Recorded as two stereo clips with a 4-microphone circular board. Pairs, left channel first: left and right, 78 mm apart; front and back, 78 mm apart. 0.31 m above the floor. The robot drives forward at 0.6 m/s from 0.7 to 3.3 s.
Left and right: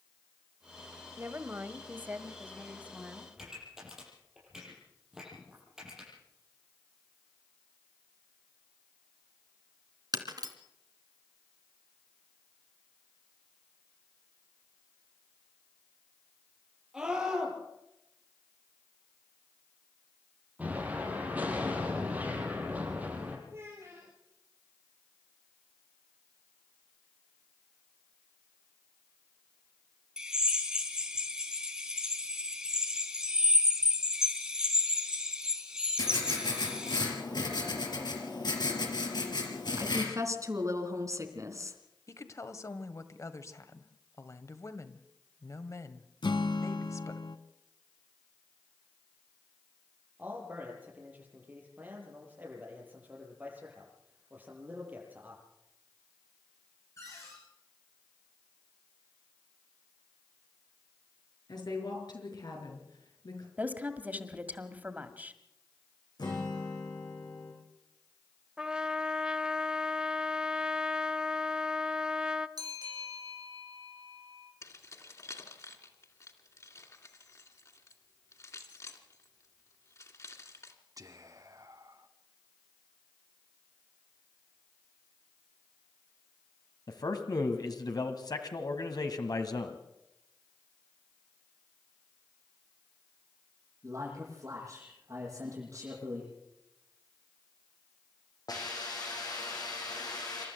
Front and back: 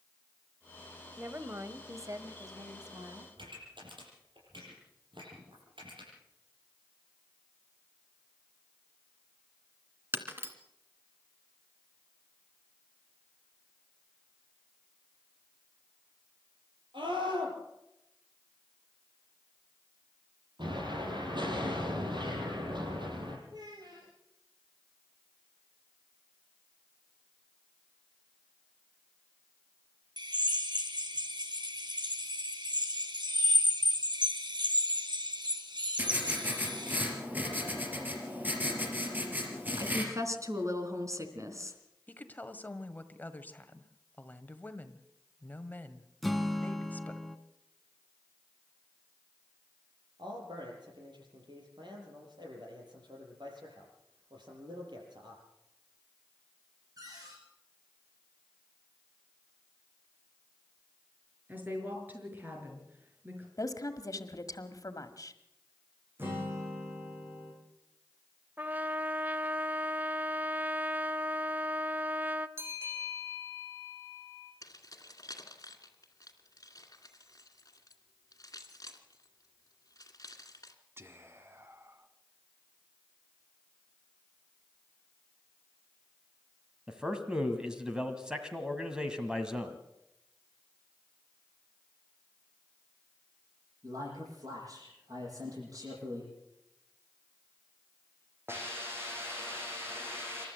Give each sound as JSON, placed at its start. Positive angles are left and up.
{"t": 1.2, "sound": "a woman speaking", "azimuth_deg": -130, "distance_m": 1.4}
{"t": 3.4, "sound": "a pop", "azimuth_deg": -175, "distance_m": 8.5}
{"t": 10.1, "sound": "breaking glass", "azimuth_deg": -120, "distance_m": 2.0}
{"t": 16.9, "sound": "a scream", "azimuth_deg": -170, "distance_m": 7.0}
{"t": 20.6, "sound": "an explosion", "azimuth_deg": -160, "distance_m": 5.5}
{"t": 23.5, "sound": "a child speaking", "azimuth_deg": -145, "distance_m": 4.5}
{"t": 30.2, "sound": "a drill", "azimuth_deg": -170, "distance_m": 3.5}
{"t": 36.0, "sound": "writing", "azimuth_deg": 115, "distance_m": 4.5}
{"t": 39.8, "sound": "a woman speaking", "azimuth_deg": -130, "distance_m": 3.0}
{"t": 42.1, "sound": "a woman speaking", "azimuth_deg": 60, "distance_m": 1.5}
{"t": 46.2, "sound": "a guitar", "azimuth_deg": 90, "distance_m": 1.0}
{"t": 50.2, "sound": "a man speaking", "azimuth_deg": -160, "distance_m": 7.0}
{"t": 57.0, "sound": "a cupboard door", "azimuth_deg": 140, "distance_m": 8.5}
{"t": 61.5, "sound": "a woman speaking", "azimuth_deg": 115, "distance_m": 5.5}
{"t": 63.6, "sound": "a woman speaking", "azimuth_deg": -25, "distance_m": 1.8}
{"t": 66.2, "sound": "a guitar", "azimuth_deg": 120, "distance_m": 7.0}
{"t": 68.6, "sound": "a trumpet", "azimuth_deg": -155, "distance_m": 0.8}
{"t": 72.6, "sound": "a bell", "azimuth_deg": -120, "distance_m": 4.0}
{"t": 74.6, "sound": "keys jangling", "azimuth_deg": 45, "distance_m": 2.0}
{"t": 81.0, "sound": "whispering", "azimuth_deg": -120, "distance_m": 2.5}
{"t": 86.9, "sound": "a man speaking", "azimuth_deg": 100, "distance_m": 1.8}
{"t": 93.8, "sound": "a man speaking", "azimuth_deg": -145, "distance_m": 9.5}
{"t": 98.5, "sound": "a hiss", "azimuth_deg": 120, "distance_m": 6.5}